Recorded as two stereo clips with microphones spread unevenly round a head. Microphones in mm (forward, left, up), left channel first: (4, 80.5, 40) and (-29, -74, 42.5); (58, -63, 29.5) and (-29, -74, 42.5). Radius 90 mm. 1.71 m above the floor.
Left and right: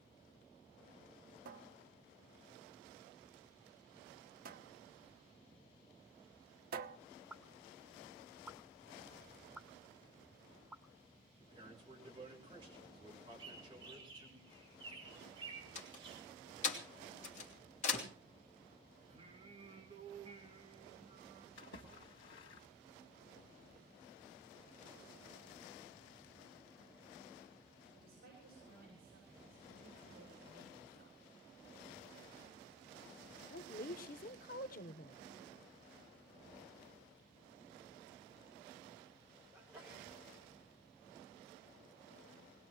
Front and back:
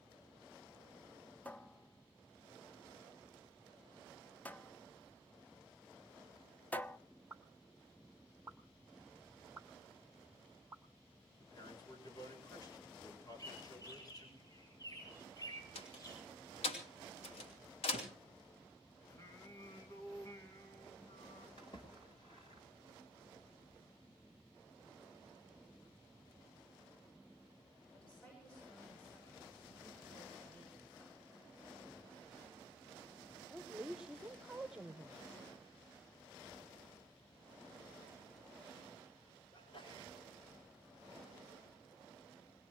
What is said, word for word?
Parents were devoted Christians. They taught their children to she's in college anymore.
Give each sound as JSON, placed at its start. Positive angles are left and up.
{"t": 1.4, "sound": "a cupboard door", "azimuth_deg": -65, "distance_m": 0.7}
{"t": 7.3, "sound": "a pop", "azimuth_deg": 180, "distance_m": 1.0}
{"t": 11.4, "sound": "a man speaking", "azimuth_deg": -40, "distance_m": 6.5}
{"t": 13.4, "sound": "a bird", "azimuth_deg": -40, "distance_m": 4.5}
{"t": 15.8, "sound": "a door slam", "azimuth_deg": 25, "distance_m": 3.0}
{"t": 19.1, "sound": "singing", "azimuth_deg": -45, "distance_m": 3.0}
{"t": 21.6, "sound": "a splash", "azimuth_deg": 70, "distance_m": 2.5}
{"t": 27.9, "sound": "a woman speaking", "azimuth_deg": -70, "distance_m": 8.5}
{"t": 33.5, "sound": "a woman speaking", "azimuth_deg": 110, "distance_m": 1.1}
{"t": 39.5, "sound": "a sneeze", "azimuth_deg": -20, "distance_m": 6.0}